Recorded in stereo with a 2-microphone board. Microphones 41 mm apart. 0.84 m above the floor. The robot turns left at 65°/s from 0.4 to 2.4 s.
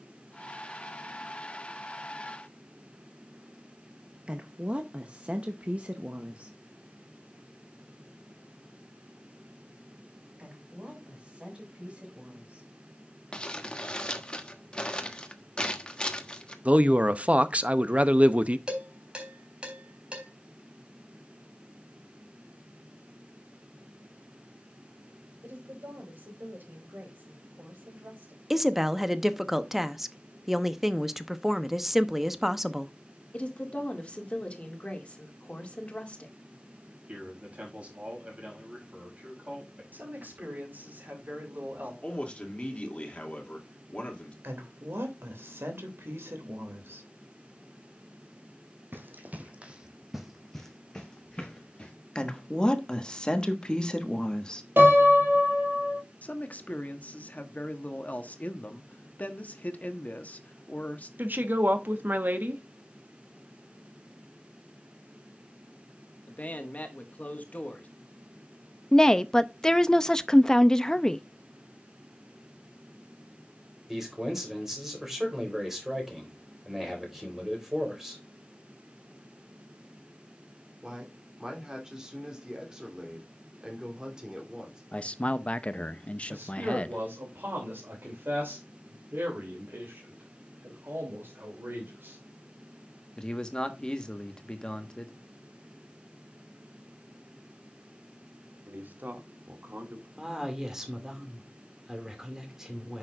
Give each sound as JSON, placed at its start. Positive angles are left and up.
{"t": 4.3, "sound": "a woman speaking", "side_deg": -35, "distance_m": 0.8}
{"t": 10.4, "sound": "a woman speaking", "side_deg": -30, "distance_m": 6.0}
{"t": 13.3, "sound": "crumpling", "side_deg": 25, "distance_m": 1.2}
{"t": 16.6, "sound": "a man speaking", "side_deg": -35, "distance_m": 0.6}
{"t": 18.7, "sound": "dishes clattering", "side_deg": -25, "distance_m": 4.0}
{"t": 25.4, "sound": "a woman speaking", "side_deg": -60, "distance_m": 5.0}
{"t": 28.5, "sound": "a woman speaking", "side_deg": -5, "distance_m": 0.8}
{"t": 33.3, "sound": "a woman speaking", "side_deg": 30, "distance_m": 2.0}
{"t": 37.1, "sound": "a man speaking", "side_deg": -35, "distance_m": 6.0}
{"t": 39.9, "sound": "a man speaking", "side_deg": -50, "distance_m": 5.5}
{"t": 42.0, "sound": "a man speaking", "side_deg": 30, "distance_m": 2.5}
{"t": 44.4, "sound": "a woman speaking", "side_deg": -80, "distance_m": 3.0}
{"t": 48.9, "sound": "running footsteps", "side_deg": -60, "distance_m": 1.6}
{"t": 52.1, "sound": "a woman speaking", "side_deg": 20, "distance_m": 1.4}
{"t": 54.8, "sound": "a piano", "side_deg": -60, "distance_m": 3.5}
{"t": 56.2, "sound": "a man speaking", "side_deg": 40, "distance_m": 1.1}
{"t": 61.2, "sound": "a woman speaking", "side_deg": -55, "distance_m": 1.2}
{"t": 66.3, "sound": "a man speaking", "side_deg": 40, "distance_m": 1.3}
{"t": 68.9, "sound": "a woman speaking", "side_deg": 15, "distance_m": 0.5}
{"t": 73.9, "sound": "a man speaking", "side_deg": -10, "distance_m": 4.0}
{"t": 80.8, "sound": "a man speaking", "side_deg": -15, "distance_m": 3.0}
{"t": 84.9, "sound": "a man speaking", "side_deg": 30, "distance_m": 0.6}
{"t": 86.3, "sound": "a man speaking", "side_deg": -60, "distance_m": 3.0}
{"t": 93.2, "sound": "a man speaking", "side_deg": 20, "distance_m": 1.4}
{"t": 98.7, "sound": "a man speaking", "side_deg": -50, "distance_m": 2.0}
{"t": 100.2, "sound": "a woman speaking", "side_deg": -15, "distance_m": 2.5}